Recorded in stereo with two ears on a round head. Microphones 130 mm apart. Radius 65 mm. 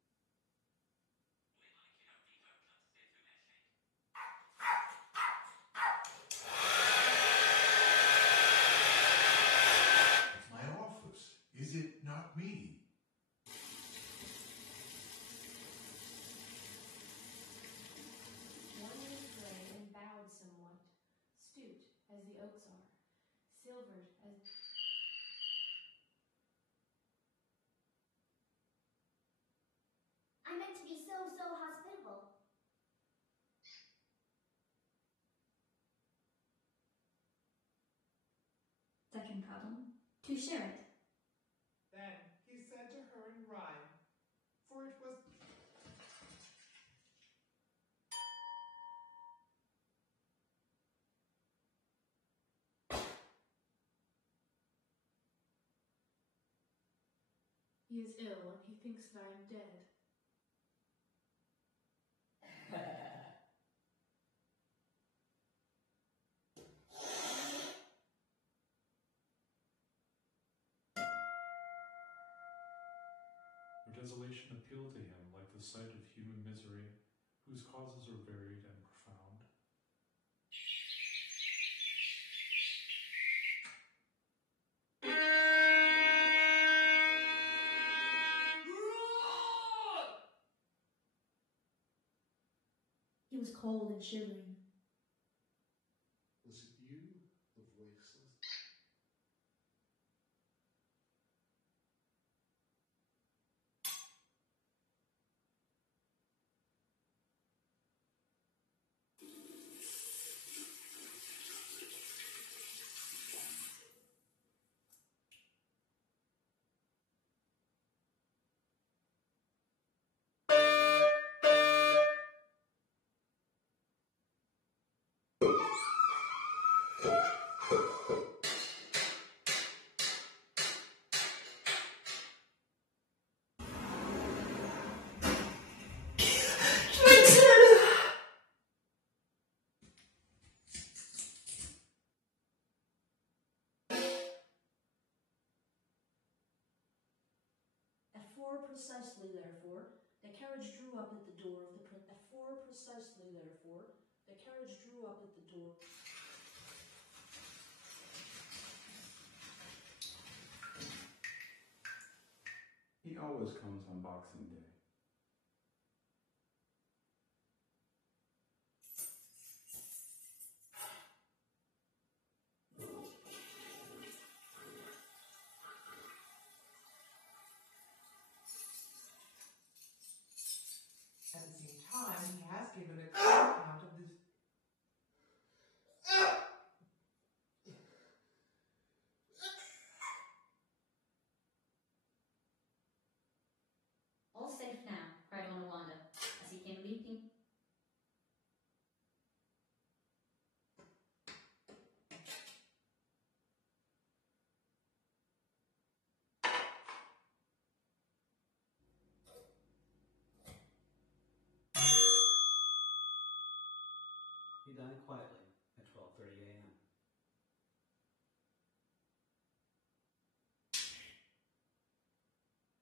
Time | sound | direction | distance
1.5 | whispering | 5° right (ahead or behind) | 0.7 m
4.2 | a dog barking | 5° right (ahead or behind) | 0.9 m
6.0 | a hair dryer | 70° left (ahead or behind) | 0.8 m
10.3 | a man speaking | 35° right (ahead or behind) | 2.0 m
13.5 | boiling | 40° left (ahead or behind) | 0.6 m
18.7 | a woman speaking | 25° right (ahead or behind) | 1.0 m
24.4 | a bird | 40° left (ahead or behind) | 0.6 m
30.4 | a woman speaking | 40° right (ahead or behind) | 1.9 m
33.6 | a squeak | 30° right (ahead or behind) | 0.7 m
39.1 | a woman speaking | 25° right (ahead or behind) | 0.8 m
41.9 | a woman speaking | 5° right (ahead or behind) | 1.1 m
45.3 | crumpling | 35° right (ahead or behind) | 1.1 m
48.1 | a clink | 60° right (ahead or behind) | 1.8 m
52.9 | a gunshot | 15° right (ahead or behind) | 0.5 m
57.9 | a woman speaking | 20° left (ahead or behind) | 0.9 m
62.4 | laughter | 30° left (ahead or behind) | 0.9 m
66.6 | a hiss | 45° right (ahead or behind) | 0.6 m
71.0 | a guitar | centre (ahead or behind) | 1.0 m
73.8 | a man speaking | centre (ahead or behind) | 0.8 m
80.5 | a bird | 20° right (ahead or behind) | 1.8 m
83.6 | crushing | 80° right | 0.7 m
85.0 | a violin | 20° right (ahead or behind) | 0.8 m
88.6 | a shout | 60° right (ahead or behind) | 1.9 m
93.3 | a woman speaking | 15° right (ahead or behind) | 0.8 m
96.4 | a man speaking | 25° right (ahead or behind) | 1.2 m
98.4 | a squeak | 25° left (ahead or behind) | 0.6 m
103.8 | breaking glass | 40° right (ahead or behind) | 1.3 m
109.2 | a running tap | 35° left (ahead or behind) | 0.5 m
115.3 | a finger snap | 25° right (ahead or behind) | 1.2 m
120.5 | a fire alarm | 25° left (ahead or behind) | 1.9 m
125.4 | a scream | 20° right (ahead or behind) | 1.7 m
128.4 | hammering | 80° right | 0.5 m
133.6 | a sliding door | 60° right (ahead or behind) | 1.6 m
136.2 | a sneeze | centre (ahead or behind) | 1.2 m
139.8 | tearing paper | 10° right (ahead or behind) | 1.2 m
143.9 | a snare drum | 70° right (ahead or behind) | 1.4 m
148.1 | a woman speaking | 60° right (ahead or behind) | 1.5 m
152.1 | a woman speaking | 35° left (ahead or behind) | 0.9 m
155.8 | crumpling | 70° right (ahead or behind) | 1.8 m
160.0 | dripping | centre (ahead or behind) | 0.8 m
163.0 | a man speaking | 5° right (ahead or behind) | 0.8 m
168.8 | keys jangling | 75° right (ahead or behind) | 1.9 m
172.7 | a toilet flushing | 65° right (ahead or behind) | 1.4 m
178.5 | keys jangling | 15° left (ahead or behind) | 0.9 m
181.3 | a woman speaking | 35° left (ahead or behind) | 1.3 m
183.1 | a shout | 25° left (ahead or behind) | 1.2 m
189.6 | breathing | 20° right (ahead or behind) | 1.2 m
194.3 | a woman speaking | 5° left (ahead or behind) | 1.1 m
196.1 | a crack | 50° right (ahead or behind) | 1.7 m
200.8 | footsteps | 5° left (ahead or behind) | 0.7 m
202.2 | scissors | 55° right (ahead or behind) | 0.9 m
206.4 | dishes clattering | centre (ahead or behind) | 0.5 m
208.8 | scissors | 35° right (ahead or behind) | 0.6 m
211.7 | a bell | 15° right (ahead or behind) | 0.6 m
214.7 | a man speaking | 20° left (ahead or behind) | 1.1 m
220.7 | frying | 25° right (ahead or behind) | 1.2 m